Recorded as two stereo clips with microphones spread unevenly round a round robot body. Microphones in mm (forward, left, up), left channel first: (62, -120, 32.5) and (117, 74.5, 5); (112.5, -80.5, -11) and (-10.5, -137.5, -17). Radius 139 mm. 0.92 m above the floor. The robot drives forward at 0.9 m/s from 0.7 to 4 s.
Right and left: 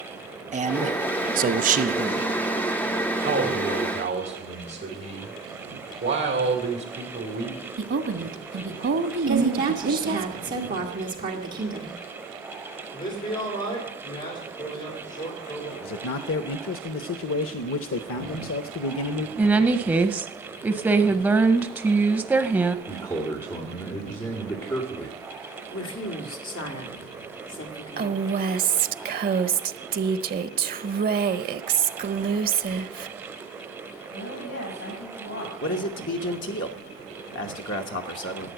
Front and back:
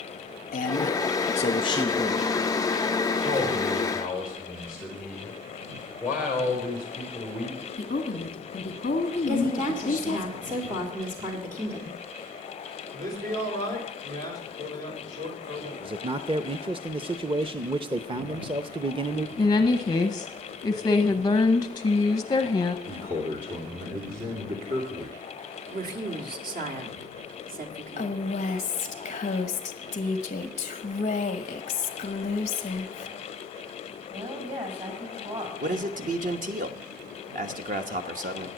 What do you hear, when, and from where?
0.5 s a man speaking: 25° left, 1.2 m; by 2.3 s 135° left, 0.8 m
3.2 s a man speaking: 105° left, 3.5 m; by 7.7 s 120° left, 3.5 m
7.8 s a woman speaking: 70° left, 1.4 m
9.3 s a woman speaking: 125° left, 1.8 m
12.9 s a man speaking: 170° right, 4 m
15.8 s a man speaking: 110° right, 0.6 m
19.4 s a woman speaking: 25° left, 0.7 m
22.9 s a man speaking: straight behind, 2.5 m
25.7 s a woman speaking: 155° right, 1.5 m
28.0 s a woman speaking: 70° left, 0.8 m
34.1 s a woman speaking: 125° right, 5.5 m
35.6 s a man speaking: 145° right, 1.0 m